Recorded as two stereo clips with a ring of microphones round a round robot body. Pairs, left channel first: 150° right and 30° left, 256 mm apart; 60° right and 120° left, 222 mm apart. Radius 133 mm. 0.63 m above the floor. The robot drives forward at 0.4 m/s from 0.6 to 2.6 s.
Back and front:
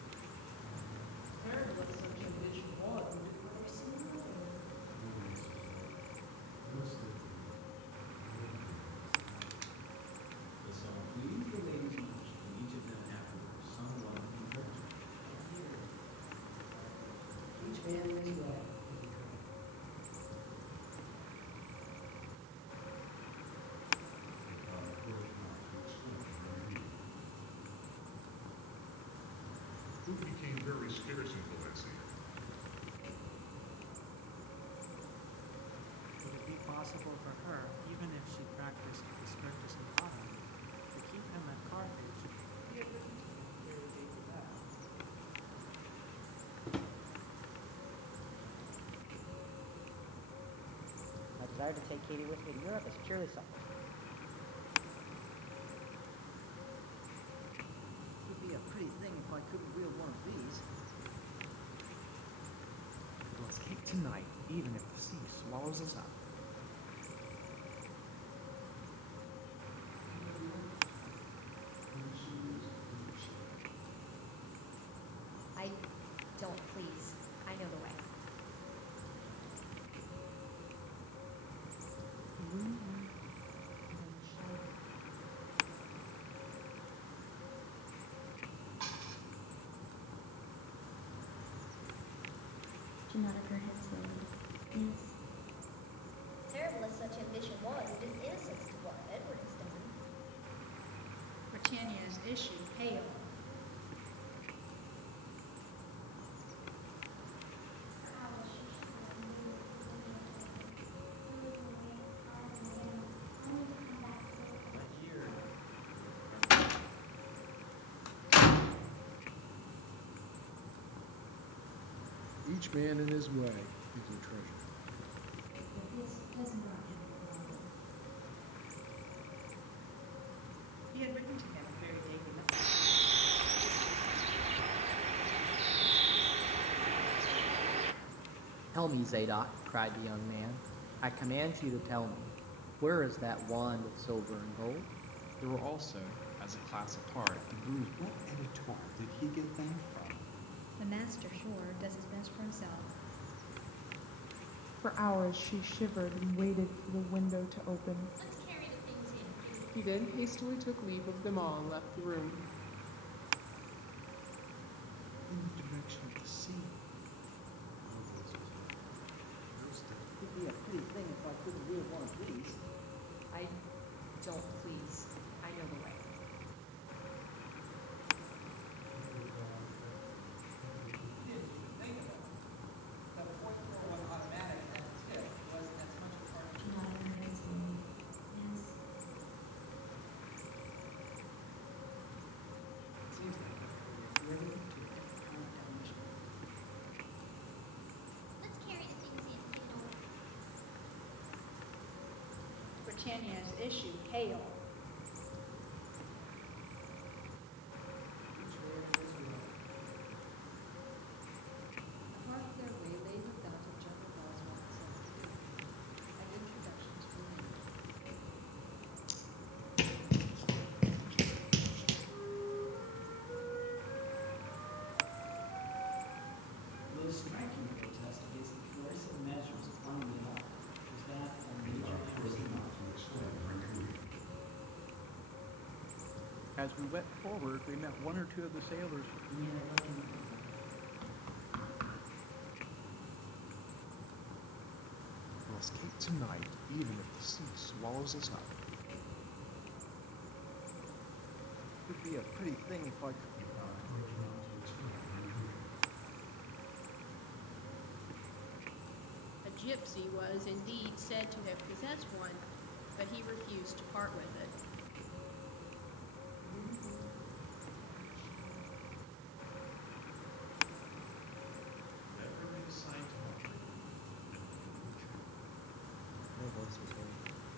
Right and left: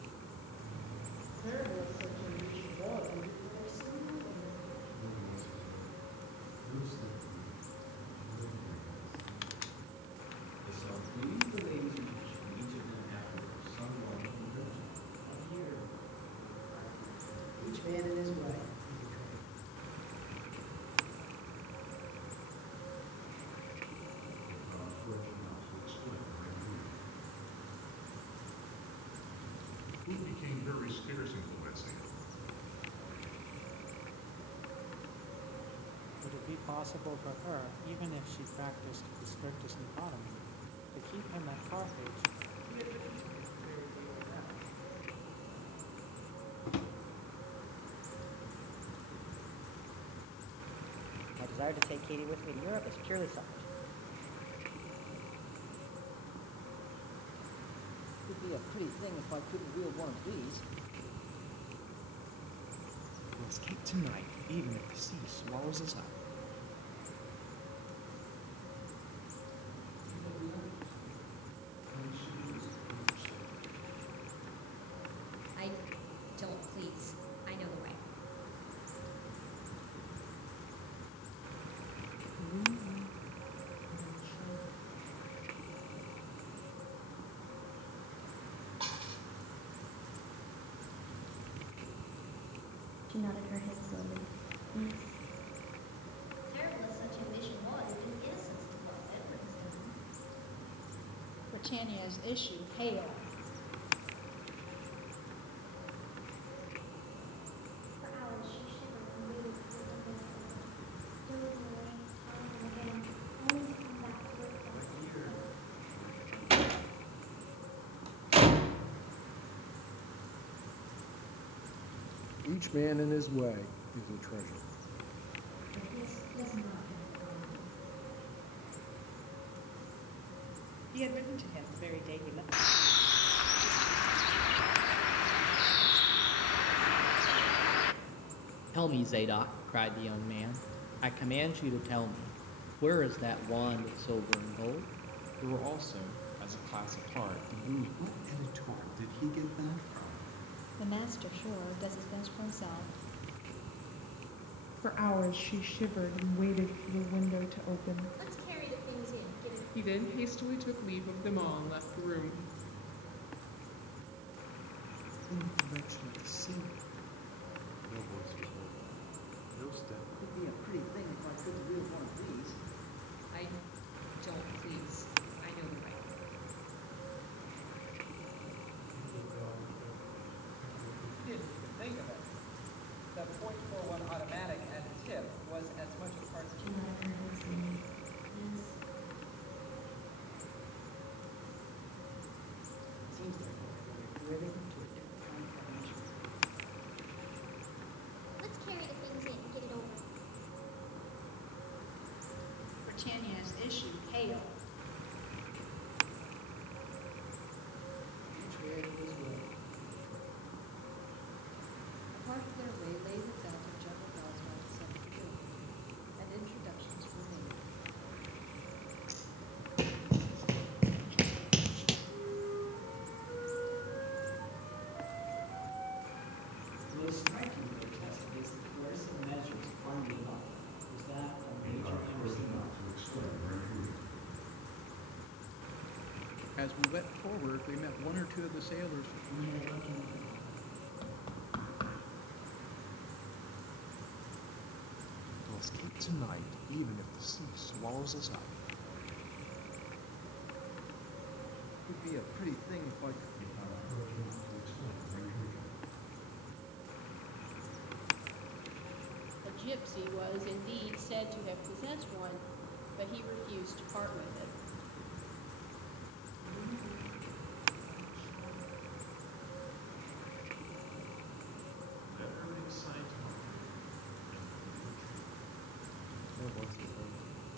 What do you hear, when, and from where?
1.4 s a woman speaking: 155° right, 2.5 m; by 3.3 s 160° right, 2.5 m
3.4 s a woman speaking: 175° right, 4.5 m
5.0 s a man speaking: 110° left, 5.5 m
9.2 s crushing: 20° right, 0.5 m
10.6 s a man speaking: 120° left, 7 m
15.2 s a man speaking: 100° left, 8.5 m
17.6 s a man speaking: 80° left, 3 m
24.5 s a man speaking: 90° left, 7 m
30.1 s a man speaking: 100° right, 2.5 m
36.2 s a man speaking: 60° left, 1.0 m
42.7 s a woman speaking: 90° left, 1.7 m
46.7 s a drawer: 60° right, 0.7 m
51.4 s a man speaking: 85° left, 0.6 m
58.3 s a man speaking: 5° left, 0.9 m
63.4 s a man speaking: 105° left, 0.8 m
70.0 s a woman speaking: 125° left, 8.5 m
75.6 s a woman speaking: 130° left, 1.5 m
82.4 s a woman speaking: 35° right, 0.7 m
88.8 s dishes clattering: 50° left, 1.7 m
93.1 s a woman speaking: 160° right, 1.3 m
96.5 s a woman speaking: 60° right, 3 m
101.5 s a woman speaking: straight ahead, 1.5 m
108.0 s a woman speaking: 60° left, 2.5 m
114.7 s a man speaking: 110° right, 2.5 m
116.5 s a door slam: 175° right, 0.6 m
122.5 s a man speaking: 15° left, 0.7 m
125.7 s a woman speaking: 100° left, 7 m
130.9 s a woman speaking: 70° left, 1.8 m
132.5 s a bird: 40° right, 0.5 m
138.7 s a man speaking: 40° right, 0.6 m
145.4 s a man speaking: 120° left, 1.1 m
148.0 s a man speaking: 150° left, 1.2 m
150.8 s a woman speaking: 5° right, 1.4 m
154.8 s a woman speaking: 80° right, 0.7 m
158.2 s a woman speaking: 45° left, 3 m
159.8 s a woman speaking: 75° right, 1.1 m
165.3 s a man speaking: 10° left, 1.2 m
167.9 s a man speaking: 35° left, 1.4 m
170.2 s a man speaking: 90° right, 1.3 m
173.3 s a woman speaking: 75° right, 1.5 m
178.9 s a man speaking: 130° left, 5.5 m
181.2 s a woman speaking: 35° left, 3 m
186.6 s a woman speaking: 170° left, 4.5 m
193.1 s a man speaking: straight behind, 1.9 m
198.4 s a woman speaking: 45° left, 2 m
202.9 s a woman speaking: 55° right, 1.9 m
208.3 s a man speaking: 70° left, 2.5 m
212.1 s a woman speaking: 80° left, 1.9 m
219.1 s footsteps: 160° right, 1.1 m; by 222.0 s 30° left, 0.9 m
222.1 s a flute: 95° left, 8.5 m
226.9 s a man speaking: 140° left, 5.5 m
231.6 s a man speaking: 120° left, 5 m
236.6 s a man speaking: 50° right, 0.7 m
239.3 s a woman speaking: 95° left, 7 m
241.0 s knocking: 10° left, 2 m
245.5 s a man speaking: 100° right, 0.6 m
251.9 s a man speaking: 65° right, 0.7 m
253.4 s a man speaking: 135° right, 4 m
259.4 s a woman speaking: straight behind, 1.1 m
266.4 s a woman speaking: 160° left, 2.5 m
272.1 s a man speaking: 155° left, 3.5 m
276.4 s a man speaking: 125° right, 1.0 m